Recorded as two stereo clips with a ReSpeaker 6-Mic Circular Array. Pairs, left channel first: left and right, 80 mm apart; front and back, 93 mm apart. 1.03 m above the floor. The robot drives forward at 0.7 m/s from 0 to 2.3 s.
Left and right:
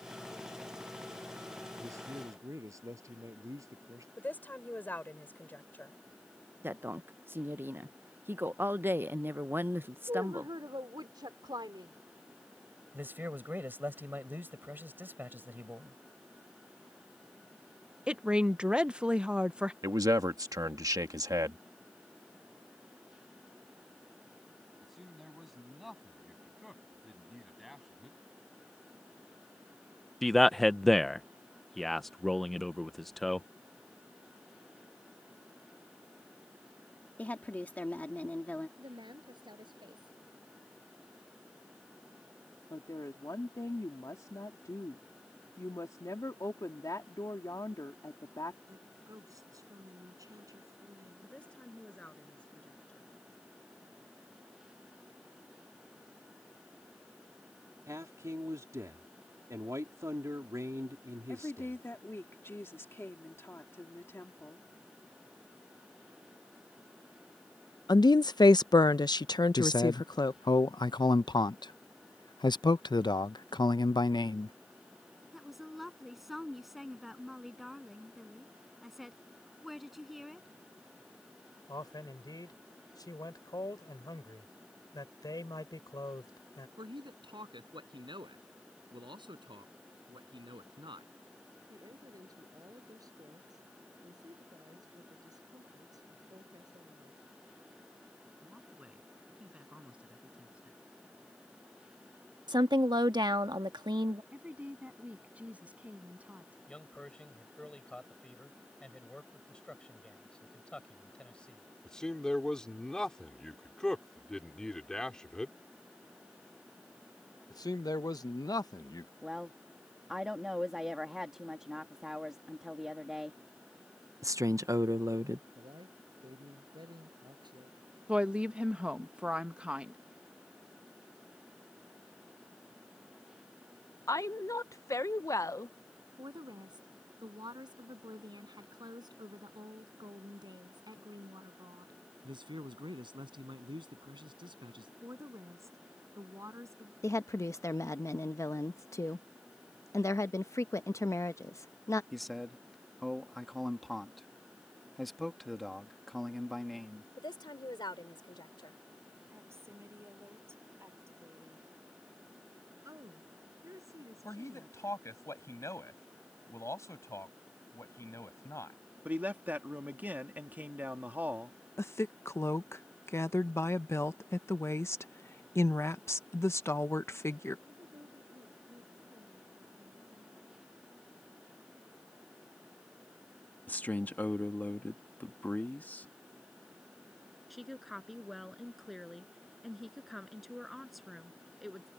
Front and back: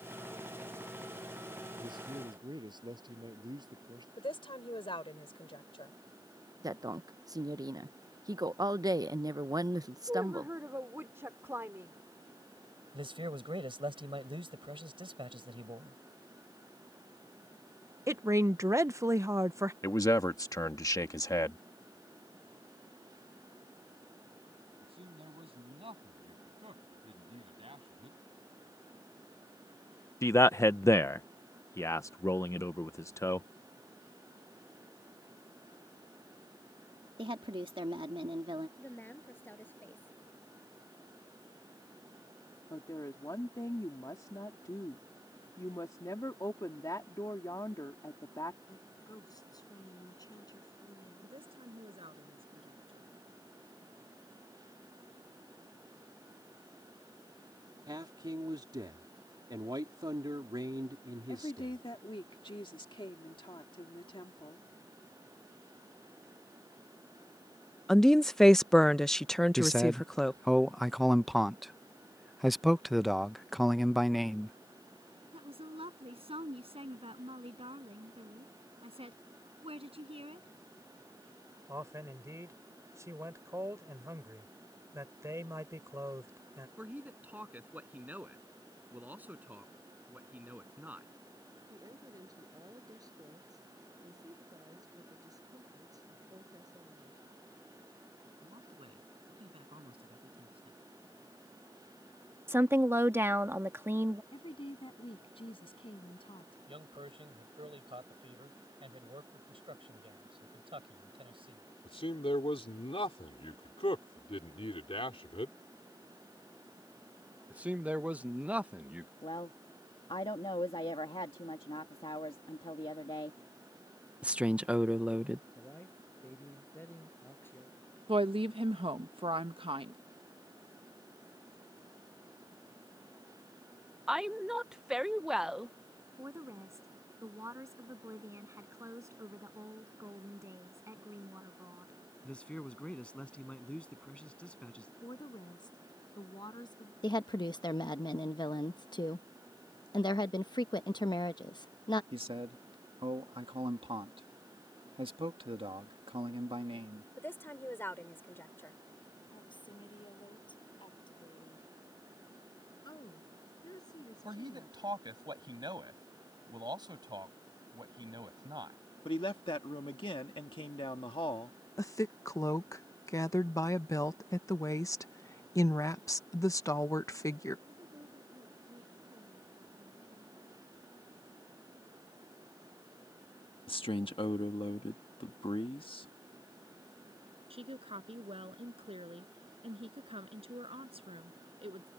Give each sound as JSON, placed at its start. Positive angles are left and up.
{"t": 1.8, "sound": "a man speaking", "azimuth_deg": -140}
{"t": 4.2, "sound": "a woman speaking", "azimuth_deg": 20}
{"t": 6.6, "sound": "a woman speaking", "azimuth_deg": -145}
{"t": 10.1, "sound": "a woman speaking", "azimuth_deg": -115}
{"t": 12.9, "sound": "a man speaking", "azimuth_deg": -155}
{"t": 18.1, "sound": "a woman speaking", "azimuth_deg": -160}
{"t": 19.8, "sound": "a man speaking", "azimuth_deg": -50}
{"t": 24.8, "sound": "a man speaking", "azimuth_deg": 180}
{"t": 30.2, "sound": "a man speaking", "azimuth_deg": 5}
{"t": 37.2, "sound": "a woman speaking", "azimuth_deg": 160}
{"t": 38.8, "sound": "a woman speaking", "azimuth_deg": -70}
{"t": 42.7, "sound": "a woman speaking", "azimuth_deg": 50}
{"t": 48.7, "sound": "a woman speaking", "azimuth_deg": -45}
{"t": 51.2, "sound": "a woman speaking", "azimuth_deg": 165}
{"t": 57.9, "sound": "a man speaking", "azimuth_deg": -140}
{"t": 61.3, "sound": "a woman speaking", "azimuth_deg": 30}
{"t": 67.9, "sound": "a woman speaking", "azimuth_deg": 85}
{"t": 69.6, "sound": "a man speaking", "azimuth_deg": 90}
{"t": 75.3, "sound": "a woman speaking", "azimuth_deg": 180}
{"t": 81.7, "sound": "a man speaking", "azimuth_deg": 125}
{"t": 86.8, "sound": "a man speaking", "azimuth_deg": -105}
{"t": 91.7, "sound": "a woman speaking", "azimuth_deg": -130}
{"t": 98.4, "sound": "a man speaking", "azimuth_deg": -165}
{"t": 102.5, "sound": "a woman speaking", "azimuth_deg": -115}
{"t": 104.3, "sound": "a woman speaking", "azimuth_deg": -20}
{"t": 106.7, "sound": "a man speaking", "azimuth_deg": 165}
{"t": 111.8, "sound": "a man speaking", "azimuth_deg": 5}
{"t": 117.5, "sound": "a man speaking", "azimuth_deg": 110}
{"t": 119.2, "sound": "a woman speaking", "azimuth_deg": -10}
{"t": 124.2, "sound": "a man speaking", "azimuth_deg": -110}
{"t": 125.5, "sound": "a man speaking", "azimuth_deg": -65}
{"t": 128.1, "sound": "a woman speaking", "azimuth_deg": -165}
{"t": 134.1, "sound": "a woman speaking", "azimuth_deg": 100}
{"t": 136.2, "sound": "a woman speaking", "azimuth_deg": -120}
{"t": 142.2, "sound": "a man speaking", "azimuth_deg": -75}
{"t": 145.0, "sound": "a woman speaking", "azimuth_deg": -40}
{"t": 147.0, "sound": "a woman speaking", "azimuth_deg": 35}
{"t": 152.1, "sound": "a man speaking", "azimuth_deg": 180}
{"t": 157.2, "sound": "a woman speaking", "azimuth_deg": 65}
{"t": 159.3, "sound": "a woman speaking", "azimuth_deg": -30}
{"t": 162.8, "sound": "a woman speaking", "azimuth_deg": -45}
{"t": 164.2, "sound": "a man speaking", "azimuth_deg": 140}
{"t": 169.1, "sound": "a man speaking", "azimuth_deg": -25}
{"t": 171.8, "sound": "a woman speaking", "azimuth_deg": 45}
{"t": 177.7, "sound": "a woman speaking", "azimuth_deg": -135}
{"t": 183.7, "sound": "a man speaking", "azimuth_deg": 20}
{"t": 187.5, "sound": "a woman speaking", "azimuth_deg": 180}